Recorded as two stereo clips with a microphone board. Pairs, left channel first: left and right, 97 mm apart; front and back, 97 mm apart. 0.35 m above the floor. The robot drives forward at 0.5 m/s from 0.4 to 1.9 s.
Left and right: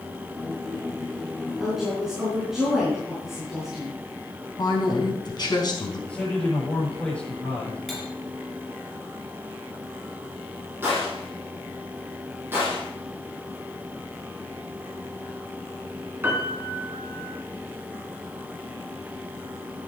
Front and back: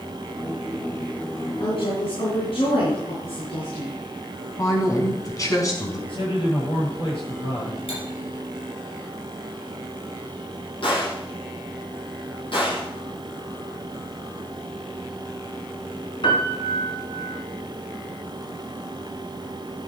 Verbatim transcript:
Mojo is overjoyed at the suggestion. Finally, the chest of the... Set it in a warm place to dry.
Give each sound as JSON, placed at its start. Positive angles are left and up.
{"t": 1.6, "sound": "a woman speaking", "azimuth_deg": -5, "distance_m": 4.5}
{"t": 4.6, "sound": "a man speaking", "azimuth_deg": 50, "distance_m": 4.0}
{"t": 6.1, "sound": "a man speaking", "azimuth_deg": 15, "distance_m": 8.5}
{"t": 7.9, "sound": "cutlery clinking", "azimuth_deg": 5, "distance_m": 4.5}
{"t": 10.8, "sound": "a gunshot", "azimuth_deg": -25, "distance_m": 9.0}
{"t": 16.2, "sound": "a piano", "azimuth_deg": -25, "distance_m": 3.5}